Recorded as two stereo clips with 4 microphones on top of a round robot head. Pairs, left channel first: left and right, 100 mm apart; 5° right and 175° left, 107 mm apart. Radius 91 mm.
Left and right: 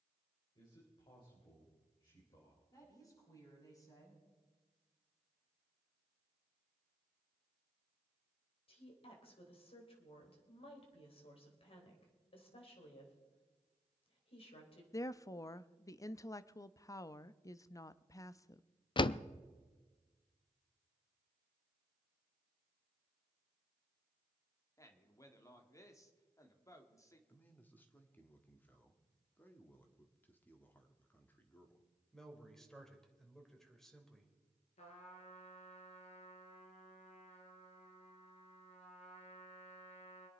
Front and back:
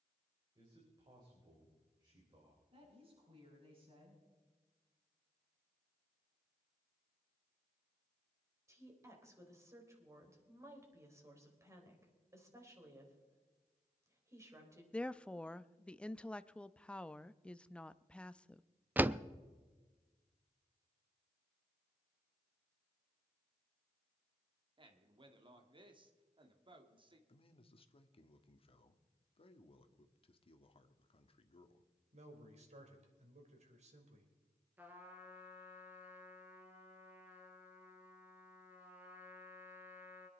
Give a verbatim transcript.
Is it possible, she thought. That is queer, they said. T X with a search warrant might be a source of panic, especially if he shrugged it. Therefore, the intellectual power is not passive. And in weather like this, and the boat and sea. The man is a striking-looking fellow, very well equipped to steal the heart of a country girl. Melbury started and looked at her simply.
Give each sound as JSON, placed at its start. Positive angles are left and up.
{"t": 0.6, "sound": "a man speaking", "azimuth_deg": 130, "distance_m": 4.0}
{"t": 2.7, "sound": "a woman speaking", "azimuth_deg": 140, "distance_m": 7.5}
{"t": 8.7, "sound": "a woman speaking", "azimuth_deg": 110, "distance_m": 3.5}
{"t": 14.9, "sound": "a woman speaking", "azimuth_deg": 70, "distance_m": 0.5}
{"t": 19.0, "sound": "a door slam", "azimuth_deg": 105, "distance_m": 0.5}
{"t": 24.8, "sound": "a man speaking", "azimuth_deg": 145, "distance_m": 2.0}
{"t": 27.3, "sound": "a man speaking", "azimuth_deg": 20, "distance_m": 1.3}
{"t": 32.1, "sound": "a man speaking", "azimuth_deg": 175, "distance_m": 3.0}
{"t": 34.8, "sound": "a trumpet", "azimuth_deg": 100, "distance_m": 3.0}